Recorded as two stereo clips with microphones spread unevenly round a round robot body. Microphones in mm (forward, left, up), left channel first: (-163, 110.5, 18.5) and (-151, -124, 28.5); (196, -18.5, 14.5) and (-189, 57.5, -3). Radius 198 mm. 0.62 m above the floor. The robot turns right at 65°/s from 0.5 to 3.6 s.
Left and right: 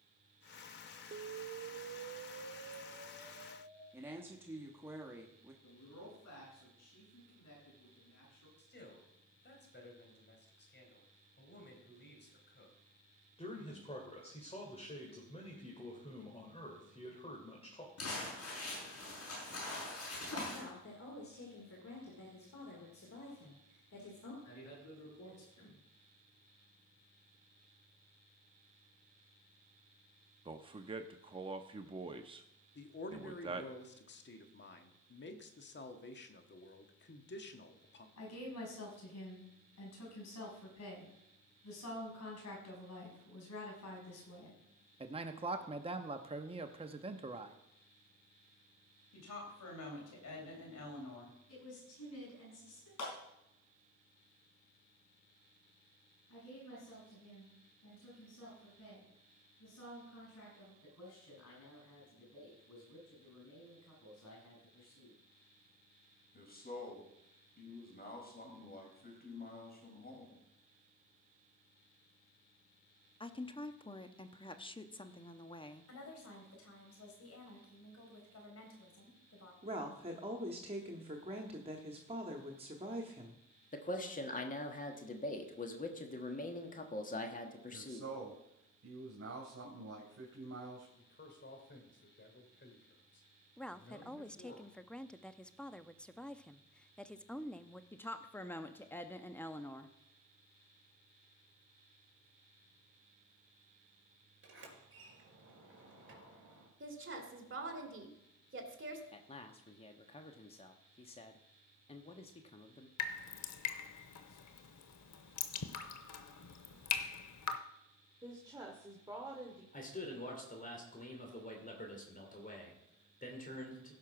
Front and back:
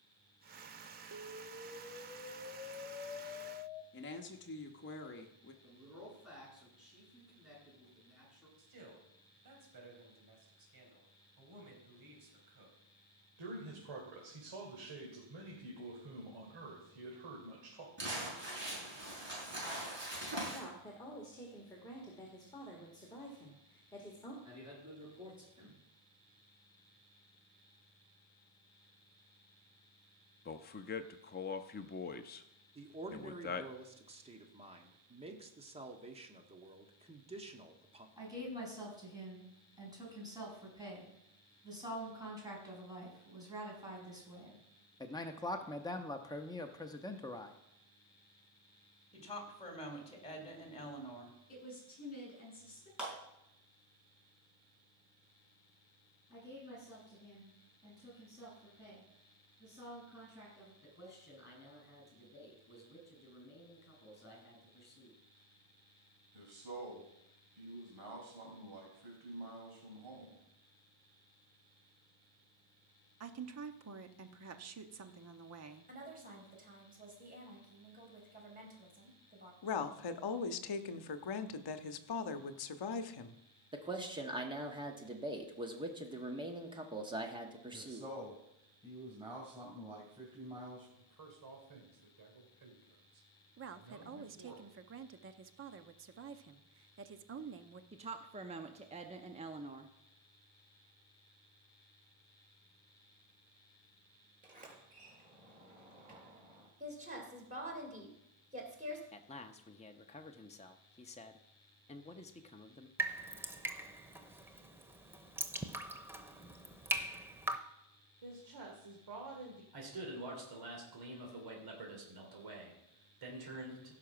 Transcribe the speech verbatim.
In answer to your query, with the literal facts are chiefly connected with the natural... Still, that's better than domestic scandal. A woman who leaves her coat. During his progress, he saw the shades of many people of whom on earth he had heard much talk. Ralph had always taken for granted that his father would survive him, that his own... Have you had good reports of him? Don't forget to call off your boys. The ordinary that, moralistic state of mind makes the salvation of the world conditional upon... I gave myself to him and took himself for pay. The solemn contract of life was ratified this way. At nine o'clock, Madame la Première Présidente arrived. He talked for a moment to Edna and Eleanor. It was timid and suspicious. I gave myself to him and took himself for pay. The solemn contract of... The question I now had to debate was which of the remaining couples I had to pursue. If so, he was now something like fifty miles from home. I can try for it and perhaps shoot something on the way. Another sign of the times was the anarchy mingled with governmentalism. The bar- Ralph had always taken for granted that his father would survive him. The question I now had to debate was which of the remaining couples I had to pursue. If so, he was now something like fifty miles from the first offense with dabbled petticoats. Ralph had always taken for granted that his father would survive him, that his own name would... He talked for a moment to Edna and Eleanor. His chest is broad and deep, yet scarce... At last, when he had recovered himself, he said, "And what has become of them?" His chest is broad and deep. I stood and watched the last gleam of the white leopardess melt away, then turned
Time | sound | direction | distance
1.1 | an explosion | 145° right | 0.5 m
3.9 | a woman speaking | 15° right | 1.0 m
5.6 | a man speaking | 80° left | 7 m
8.6 | a man speaking | 135° left | 4 m
13.4 | a man speaking | 155° left | 2.5 m
18.0 | crumpling | 105° left | 5.5 m
20.5 | a woman speaking | 70° left | 1.9 m
24.4 | a man speaking | 90° left | 7.5 m
30.4 | a man speaking | 50° right | 0.5 m
32.8 | a man speaking | 100° left | 1.3 m
38.2 | a woman speaking | 90° left | 4.5 m
45.0 | a man speaking | 80° right | 0.7 m
49.1 | a woman speaking | 65° left | 3 m
51.5 | a woman speaking | 60° left | 8 m
53.0 | a clap | 80° left | 4.5 m
56.3 | a woman speaking | 90° left | 8 m
60.8 | a man speaking | 55° left | 5 m
66.3 | a man speaking | 140° left | 4 m
73.2 | a woman speaking | 150° left | 0.9 m
75.9 | a woman speaking | 100° left | 4 m
79.6 | a woman speaking | 20° right | 0.9 m
83.7 | a man speaking | 100° left | 1.3 m
87.7 | a man speaking | 115° right | 3.5 m
91.0 | a man speaking | 130° left | 2 m
93.6 | a woman speaking | 175° left | 0.6 m
97.9 | a woman speaking | 150° left | 0.6 m
104.4 | a sliding door | 120° right | 4 m
106.8 | a woman speaking | 120° right | 2.5 m
109.1 | a man speaking | 55° left | 0.7 m
113.0 | dripping | 85° left | 0.6 m
118.2 | a woman speaking | 160° right | 1.9 m
119.7 | a man speaking | 145° left | 3 m